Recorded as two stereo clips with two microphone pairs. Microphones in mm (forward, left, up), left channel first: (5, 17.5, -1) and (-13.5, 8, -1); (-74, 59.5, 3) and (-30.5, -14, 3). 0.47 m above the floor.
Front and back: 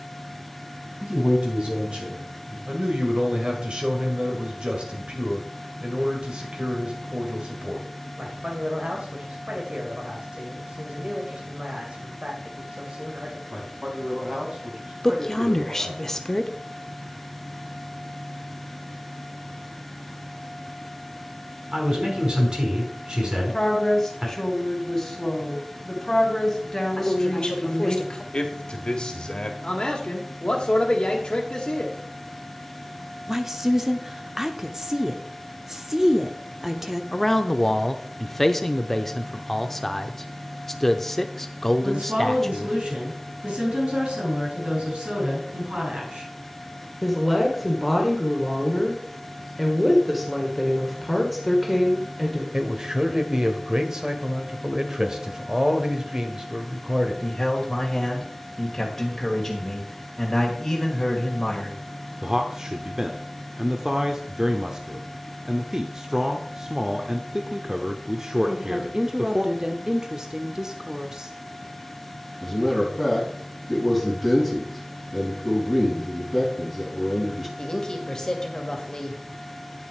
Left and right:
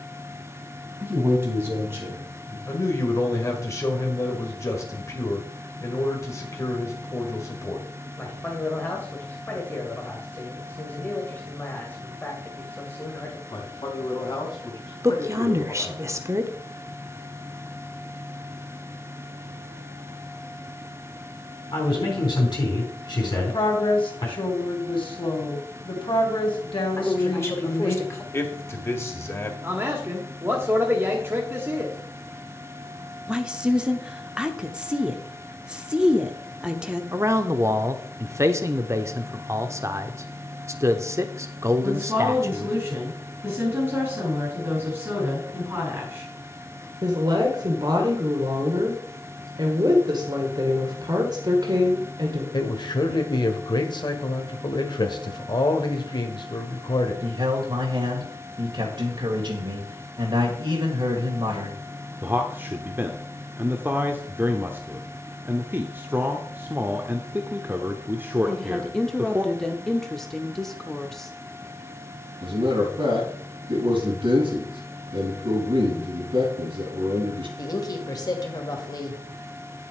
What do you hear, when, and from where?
1.0 s a man speaking: 125° right, 4 m; by 2.6 s 120° right, 5 m
2.7 s a man speaking: 175° left, 2.0 m
8.2 s a man speaking: 170° right, 2.5 m
13.5 s a man speaking: 160° left, 4 m
15.0 s a woman speaking: 30° right, 1.0 m
21.7 s a man speaking: 160° left, 4.5 m
23.3 s a woman speaking: 105° left, 3 m
27.0 s a woman speaking: 70° left, 2 m
28.3 s a man speaking: 65° left, 1.8 m
29.6 s a man speaking: 5° right, 1.6 m
33.3 s a woman speaking: 125° right, 1.0 m
37.1 s a man speaking: 40° right, 0.8 m
41.8 s a woman speaking: 125° right, 6.5 m
47.0 s a woman speaking: 70° right, 1.6 m
52.5 s a man speaking: 145° left, 1.6 m
57.2 s a man speaking: 60° right, 1.9 m
62.2 s a man speaking: 115° right, 0.9 m
68.5 s a woman speaking: 160° right, 0.8 m
72.4 s a man speaking: 75° right, 3.5 m
77.6 s a woman speaking: 85° left, 2 m